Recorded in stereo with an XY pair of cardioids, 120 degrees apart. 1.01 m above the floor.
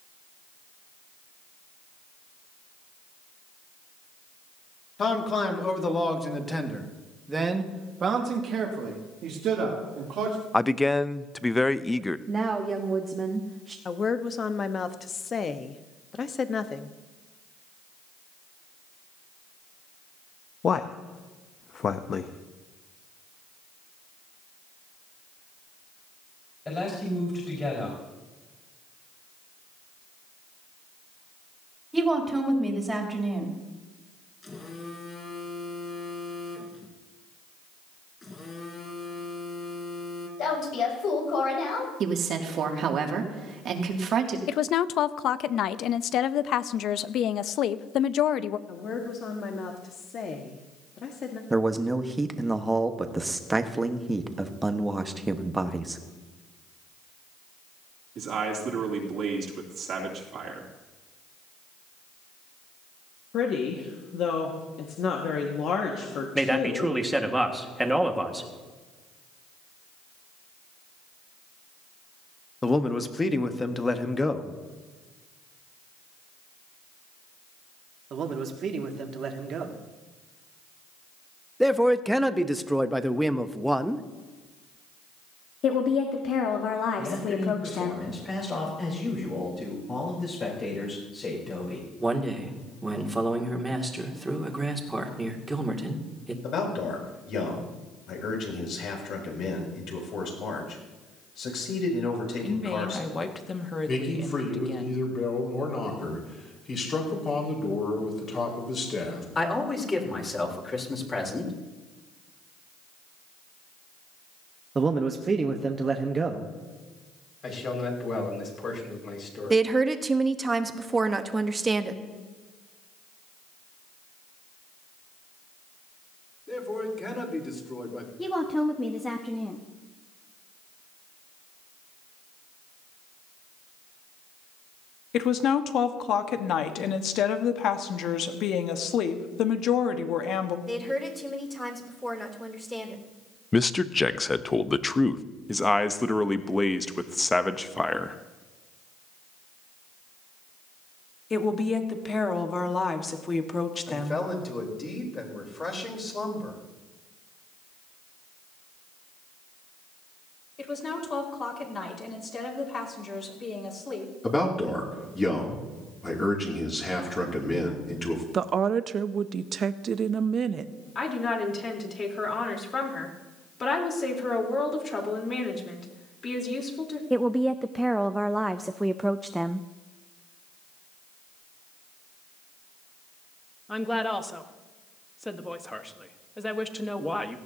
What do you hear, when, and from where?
5.0 s a man speaking: 40° left, 2.5 m; by 10.4 s 80° right, 3 m
10.5 s a man speaking: 10° left, 0.5 m
12.3 s a woman speaking: 30° right, 1.3 m
13.8 s a woman speaking: 35° left, 1.0 m
20.6 s a man speaking: 40° left, 0.7 m
26.6 s a man speaking: 20° left, 4.5 m
31.9 s a woman speaking: 15° right, 3 m
34.4 s a phone buzzing: 30° left, 4 m
40.4 s a woman speaking: 65° left, 7 m
42.0 s a woman speaking: 60° right, 2.5 m
44.5 s a woman speaking: 60° left, 0.6 m
48.7 s a woman speaking: 50° left, 1.6 m
51.5 s a man speaking: 15° right, 1.2 m
58.1 s a man speaking: 55° right, 2.5 m
63.3 s a woman speaking: 65° left, 1.7 m
66.3 s a man speaking: 5° right, 1.6 m
72.6 s a man speaking: 20° left, 1.1 m
78.1 s a man speaking: 55° right, 2 m
81.6 s a man speaking: straight ahead, 0.8 m
85.6 s a woman speaking: 60° left, 1.5 m
87.0 s a man speaking: 35° left, 4 m
92.0 s a man speaking: 15° right, 2.5 m
96.4 s a man speaking: 60° left, 6.5 m
102.4 s a woman speaking: 25° left, 1.7 m
103.9 s a man speaking: 35° left, 4.5 m
109.3 s a man speaking: 25° left, 3.5 m
114.8 s a man speaking: 30° right, 1.1 m
117.4 s a man speaking: 40° left, 5.5 m
119.5 s a woman speaking: 20° right, 1.1 m
126.5 s a man speaking: 20° left, 4 m
128.2 s a woman speaking: 10° left, 1.2 m
135.1 s a woman speaking: 65° left, 1.3 m
140.7 s a woman speaking: 5° left, 3 m
143.5 s a man speaking: 20° left, 0.7 m
145.5 s a man speaking: 10° left, 0.7 m
151.3 s a woman speaking: 25° left, 1.5 m
153.9 s a man speaking: 25° left, 4 m
160.6 s a woman speaking: 35° left, 4.5 m
164.2 s a man speaking: 20° left, 2.5 m
168.3 s a woman speaking: 45° right, 0.6 m
170.9 s a woman speaking: 35° left, 3.5 m
177.1 s a woman speaking: 5° right, 0.5 m
183.7 s a woman speaking: 5° left, 1.3 m